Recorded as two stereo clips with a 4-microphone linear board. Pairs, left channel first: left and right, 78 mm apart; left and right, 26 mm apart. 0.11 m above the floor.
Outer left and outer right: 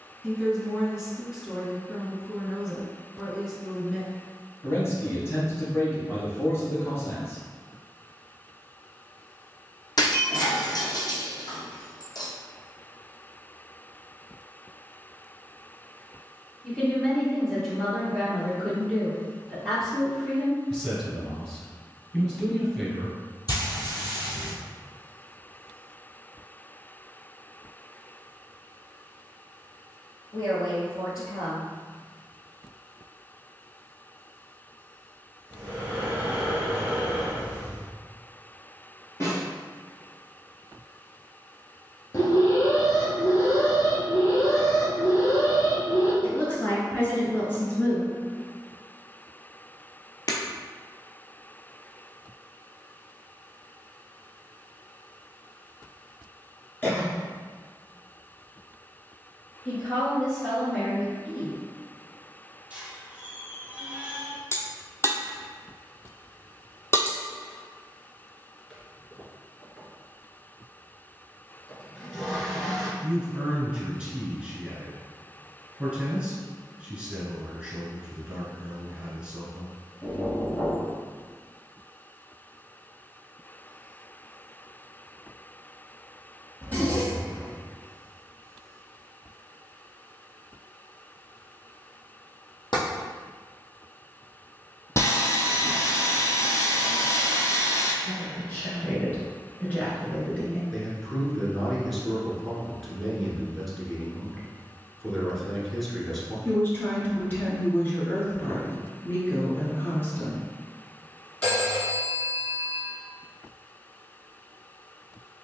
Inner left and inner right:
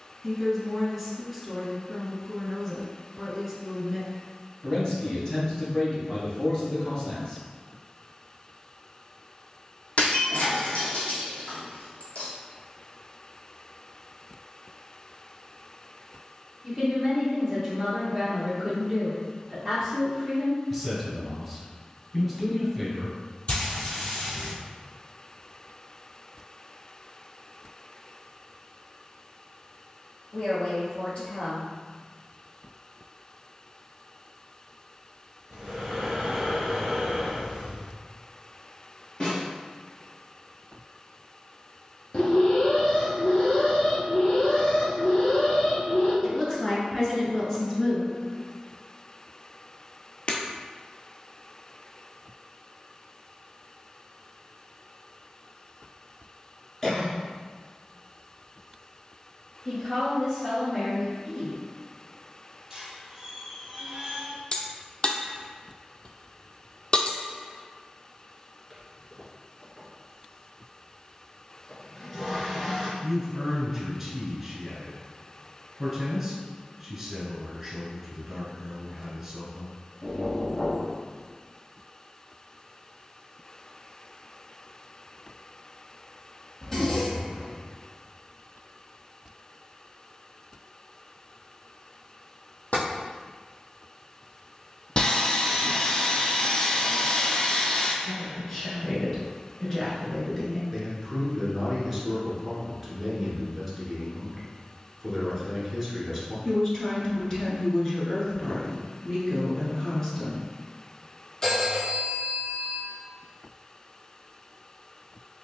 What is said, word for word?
Think there's more in this spook story than Colonel Puranoza, or at least you'll admit. Kerensky attempted to break it by the force of the Cossacks. You can do many things that your mother and grandmother couldn't do, but absolute freedom? He said to the mouse, "You must do me a favor." We are waiting for it to come. It looks like President Wilson's moved. He'd calling this fellow Mary Eve. "You've earned your tea," she added. "Hortense?" she said over her shoulder to the dark girl behind the sofa. Ejaculated. Ejaculated again. They had proved a knotty historical problem to many in the investigating mood, for their authentic history has fun. He was trying to pretend he was your Earth party, Rico and Costa.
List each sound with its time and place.
0.2 s a woman speaking: 5° right (ahead or behind), 1.2 m
4.6 s a man speaking: 35° left (ahead or behind), 1.6 m
10.0 s breaking glass: 60° left (ahead or behind), 1.2 m
16.6 s a woman speaking: 5° left (ahead or behind), 2.0 m
20.7 s a man speaking: 10° left (ahead or behind), 1.5 m
23.5 s frying: 55° left (ahead or behind), 1.3 m
30.3 s a woman speaking: 45° left (ahead or behind), 1.8 m
35.5 s breathing: 20° right (ahead or behind), 1.3 m
39.2 s a snare drum: 35° left (ahead or behind), 1.8 m
42.1 s an alarm: 45° left (ahead or behind), 1.2 m
46.2 s a woman speaking: 25° left (ahead or behind), 1.1 m
50.3 s breaking glass: 55° left (ahead or behind), 0.7 m
56.8 s a cough: 25° left (ahead or behind), 1.4 m
59.6 s a woman speaking: centre (ahead or behind), 1.6 m
62.7 s a squeak: 20° right (ahead or behind), 1.0 m
64.5 s a crack: 35° left (ahead or behind), 0.5 m
68.7 s a toilet flushing: 5° left (ahead or behind), 1.9 m
73.0 s a man speaking: 10° right (ahead or behind), 1.1 m
80.0 s knocking: 25° left (ahead or behind), 1.5 m
86.6 s a zipper: 20° left (ahead or behind), 1.0 m
92.7 s tapping: 75° left (ahead or behind), 1.2 m
95.0 s sawing: 35° left (ahead or behind), 0.7 m
98.0 s a woman speaking: 20° left (ahead or behind), 1.7 m
100.7 s a man speaking: centre (ahead or behind), 1.3 m
106.5 s a woman speaking: 25° left (ahead or behind), 1.1 m
111.4 s a phone ringing: 25° left (ahead or behind), 1.9 m